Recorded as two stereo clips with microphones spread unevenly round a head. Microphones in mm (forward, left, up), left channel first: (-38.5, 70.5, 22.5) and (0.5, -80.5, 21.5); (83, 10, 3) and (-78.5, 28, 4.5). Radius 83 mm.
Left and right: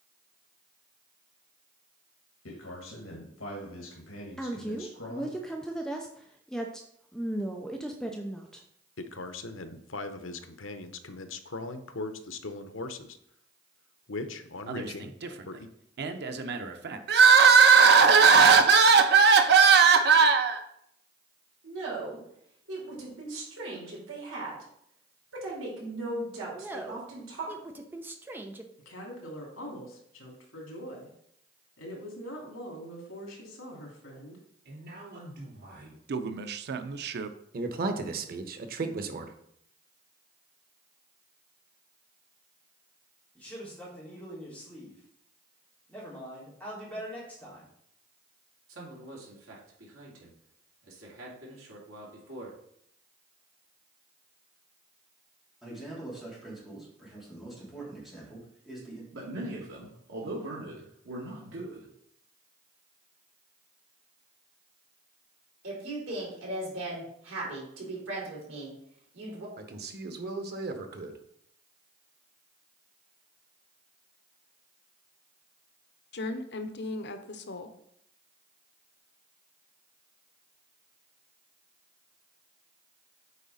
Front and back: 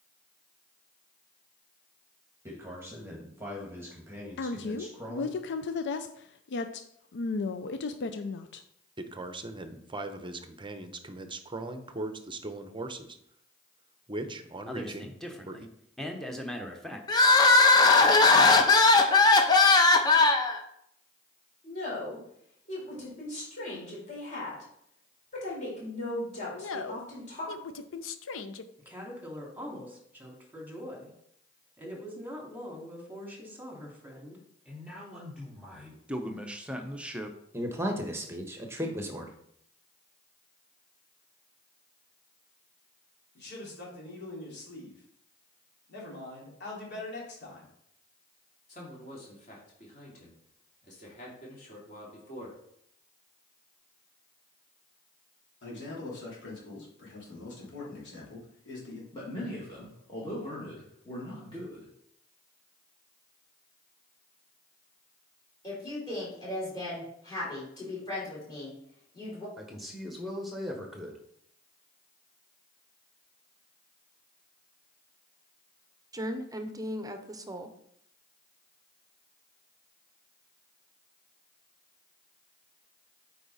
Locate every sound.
2.5 s a man speaking: 95° left, 1.6 m
4.4 s a woman speaking: 15° left, 0.6 m
9.0 s a man speaking: 110° left, 0.8 m
14.7 s a man speaking: 95° right, 1.0 m
17.1 s crying: 70° right, 0.7 m
21.6 s a woman speaking: 60° right, 4 m
26.5 s a woman speaking: 5° left, 0.7 m
28.8 s a woman speaking: 95° left, 2.5 m
34.6 s a man speaking: 100° right, 4 m
36.1 s a man speaking: 100° right, 0.7 m
37.5 s a man speaking: 110° right, 1.0 m
43.4 s a man speaking: 20° left, 3 m
48.7 s a man speaking: 60° right, 2.5 m
55.6 s a man speaking: 10° left, 3 m
59.1 s a man speaking: 75° right, 1.9 m
65.6 s a woman speaking: 75° right, 4 m
69.6 s a man speaking: 95° right, 1.3 m
76.1 s a woman speaking: 105° left, 0.9 m